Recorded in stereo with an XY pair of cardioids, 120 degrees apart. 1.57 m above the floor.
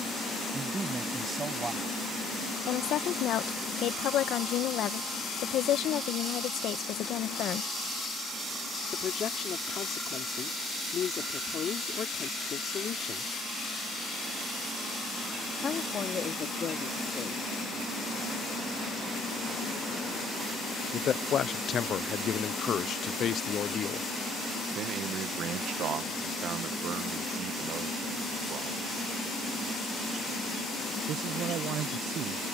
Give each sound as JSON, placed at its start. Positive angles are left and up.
{"t": 0.5, "sound": "a man speaking", "azimuth_deg": -30}
{"t": 2.7, "sound": "a woman speaking", "azimuth_deg": 60}
{"t": 8.9, "sound": "a man speaking", "azimuth_deg": 45}
{"t": 15.6, "sound": "a woman speaking", "azimuth_deg": 35}
{"t": 20.9, "sound": "a man speaking", "azimuth_deg": 45}
{"t": 24.8, "sound": "a man speaking", "azimuth_deg": -65}
{"t": 31.1, "sound": "a man speaking", "azimuth_deg": -65}